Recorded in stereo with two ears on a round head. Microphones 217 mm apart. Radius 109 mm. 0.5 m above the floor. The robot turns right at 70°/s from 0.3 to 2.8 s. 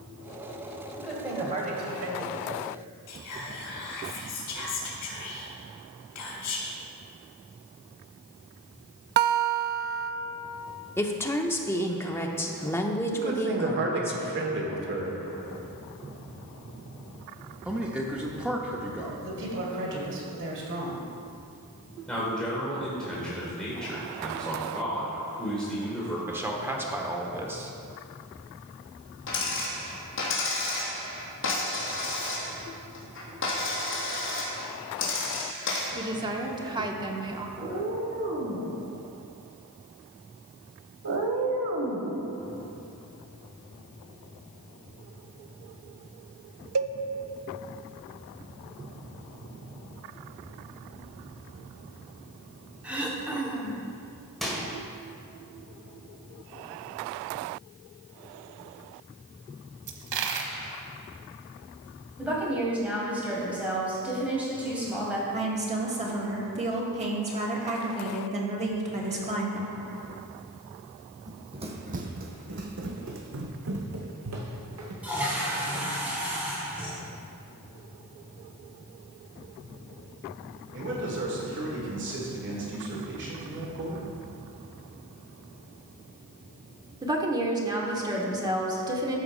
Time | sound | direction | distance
1.0 | a man speaking | 170° left | 2.0 m
3.1 | whispering | 75° left (ahead or behind) | 3 m
9.2 | a guitar | 45° right (ahead or behind) | 0.6 m
11.0 | a woman speaking | 10° left (ahead or behind) | 0.7 m
13.1 | a man speaking | 50° right (ahead or behind) | 1.3 m
17.6 | a man speaking | 5° right (ahead or behind) | 0.7 m
19.2 | a man speaking | 50° right (ahead or behind) | 2 m
22.1 | a man speaking | 5° left (ahead or behind) | 1.7 m
26.3 | a man speaking | 10° right (ahead or behind) | 1.1 m
29.3 | a dropped coin | 55° left (ahead or behind) | 3 m
36.0 | a woman speaking | 20° right (ahead or behind) | 0.8 m
37.6 | a cat meowing | 45° right (ahead or behind) | 2.5 m
41.0 | a cat meowing | 60° right (ahead or behind) | 1.3 m
46.8 | a cowbell | 65° right (ahead or behind) | 0.5 m
52.8 | throat clearing | 5° right (ahead or behind) | 1.0 m
54.4 | a microwave | centre (ahead or behind) | 1.5 m
59.9 | a dropped coin | 85° right | 1.0 m
62.2 | a woman speaking | 5° right (ahead or behind) | 3 m
65.3 | a woman speaking | 30° right (ahead or behind) | 1.4 m
71.3 | running footsteps | 15° right (ahead or behind) | 1.0 m
75.0 | a toilet flushing | 5° right (ahead or behind) | 2.5 m
80.7 | a man speaking | 50° right (ahead or behind) | 2.0 m
87.0 | a woman speaking | 15° right (ahead or behind) | 1.3 m